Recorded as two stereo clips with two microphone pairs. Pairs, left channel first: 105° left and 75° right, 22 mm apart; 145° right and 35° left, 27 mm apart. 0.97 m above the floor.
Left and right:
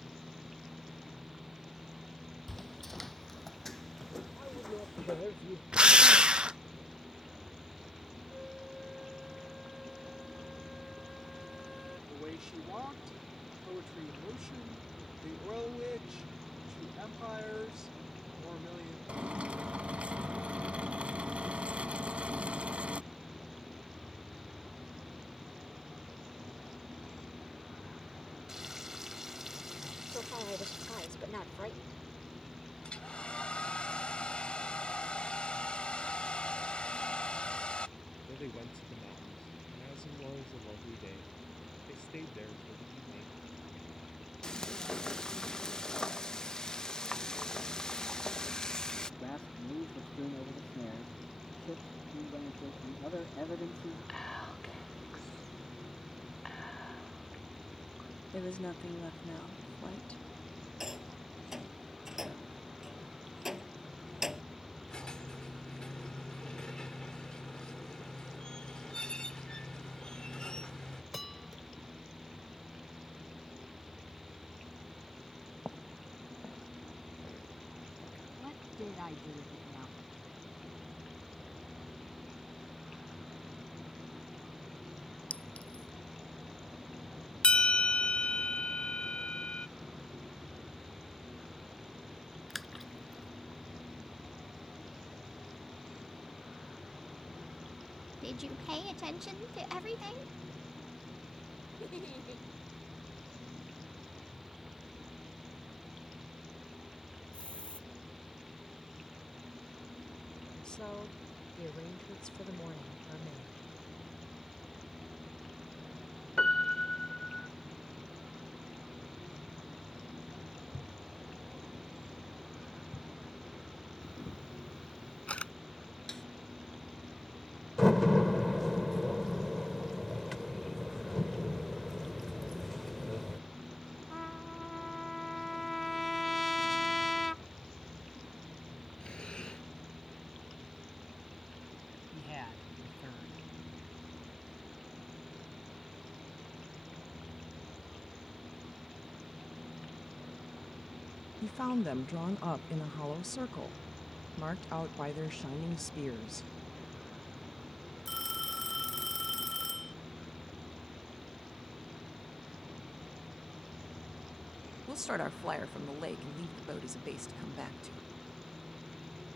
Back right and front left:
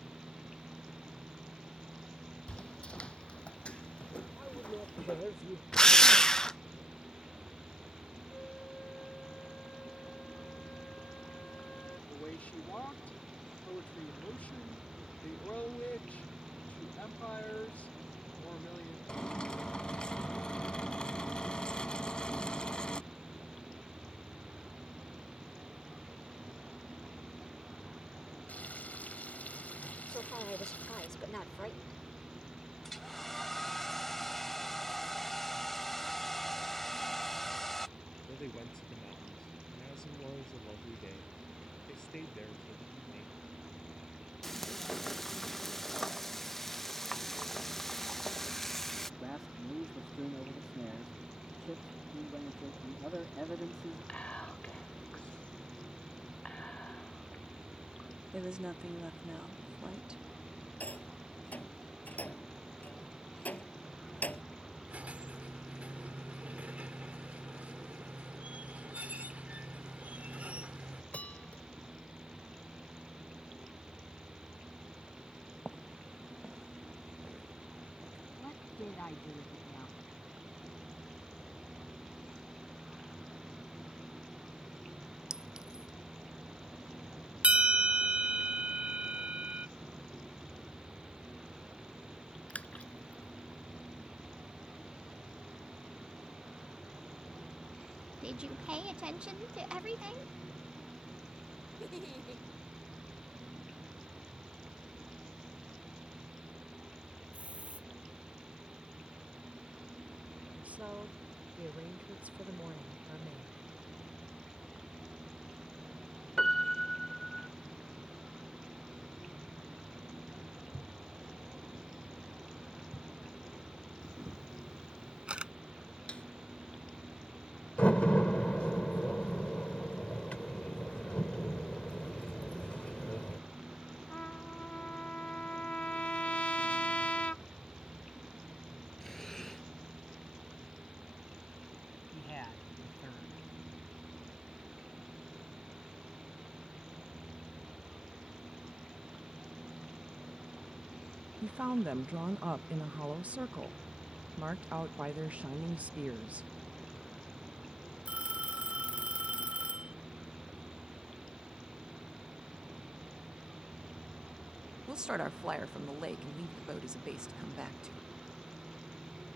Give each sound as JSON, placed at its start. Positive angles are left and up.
{"t": 2.5, "sound": "footsteps", "azimuth_deg": 180}
{"t": 4.4, "sound": "a man speaking", "azimuth_deg": 120}
{"t": 5.7, "sound": "a drill", "azimuth_deg": -90}
{"t": 8.3, "sound": "a flute", "azimuth_deg": -165}
{"t": 12.1, "sound": "a woman speaking", "azimuth_deg": -140}
{"t": 19.1, "sound": "a drill", "azimuth_deg": -90}
{"t": 28.5, "sound": "frying", "azimuth_deg": -145}
{"t": 30.1, "sound": "a woman speaking", "azimuth_deg": 150}
{"t": 32.8, "sound": "a hair dryer", "azimuth_deg": 135}
{"t": 38.3, "sound": "a man speaking", "azimuth_deg": 150}
{"t": 44.4, "sound": "frying", "azimuth_deg": 140}
{"t": 49.2, "sound": "a man speaking", "azimuth_deg": 110}
{"t": 54.1, "sound": "whispering", "azimuth_deg": 175}
{"t": 58.3, "sound": "a woman speaking", "azimuth_deg": 85}
{"t": 60.8, "sound": "a rattle", "azimuth_deg": -150}
{"t": 64.9, "sound": "a squeak", "azimuth_deg": 55}
{"t": 71.1, "sound": "a bell", "azimuth_deg": -165}
{"t": 75.7, "sound": "footsteps", "azimuth_deg": 160}
{"t": 78.4, "sound": "a woman speaking", "azimuth_deg": -150}
{"t": 85.3, "sound": "a clink", "azimuth_deg": 95}
{"t": 87.4, "sound": "a bell", "azimuth_deg": 70}
{"t": 92.5, "sound": "a splash", "azimuth_deg": -170}
{"t": 98.2, "sound": "a woman speaking", "azimuth_deg": -5}
{"t": 101.8, "sound": "a giggle", "azimuth_deg": 130}
{"t": 107.3, "sound": "a hiss", "azimuth_deg": 70}
{"t": 110.5, "sound": "a woman speaking", "azimuth_deg": 55}
{"t": 116.4, "sound": "a piano", "azimuth_deg": 145}
{"t": 120.7, "sound": "a thud", "azimuth_deg": -150}
{"t": 124.0, "sound": "a camera shutter", "azimuth_deg": 85}
{"t": 126.1, "sound": "a snare drum", "azimuth_deg": 175}
{"t": 127.8, "sound": "a door slam", "azimuth_deg": -175}
{"t": 134.1, "sound": "a trumpet", "azimuth_deg": -170}
{"t": 139.0, "sound": "breathing", "azimuth_deg": 145}
{"t": 142.1, "sound": "a man speaking", "azimuth_deg": 175}
{"t": 151.4, "sound": "a woman speaking", "azimuth_deg": 30}
{"t": 158.1, "sound": "a phone ringing", "azimuth_deg": 5}
{"t": 164.9, "sound": "a woman speaking", "azimuth_deg": -10}